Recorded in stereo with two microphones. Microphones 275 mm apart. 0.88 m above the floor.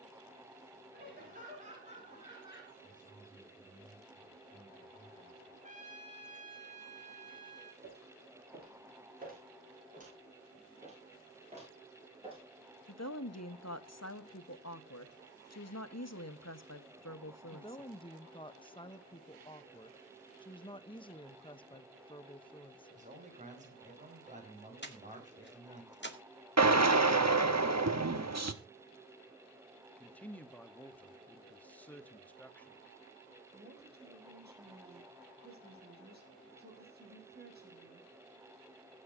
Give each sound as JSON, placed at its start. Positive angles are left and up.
{"t": 0.9, "sound": "laughter", "side_deg": -35, "distance_m": 5.0}
{"t": 2.8, "sound": "a man speaking", "side_deg": -5, "distance_m": 8.0}
{"t": 5.6, "sound": "a trumpet", "side_deg": -25, "distance_m": 5.5}
{"t": 7.8, "sound": "footsteps", "side_deg": -35, "distance_m": 8.0}
{"t": 12.9, "sound": "a woman speaking", "side_deg": 60, "distance_m": 1.1}
{"t": 17.5, "sound": "a woman speaking", "side_deg": 15, "distance_m": 0.7}
{"t": 22.9, "sound": "a man speaking", "side_deg": -25, "distance_m": 5.5}
{"t": 24.8, "sound": "breathing", "side_deg": 35, "distance_m": 2.0}
{"t": 26.6, "sound": "a drill", "side_deg": -60, "distance_m": 1.1}
{"t": 30.0, "sound": "a man speaking", "side_deg": 5, "distance_m": 1.0}
{"t": 33.5, "sound": "a woman speaking", "side_deg": -35, "distance_m": 6.5}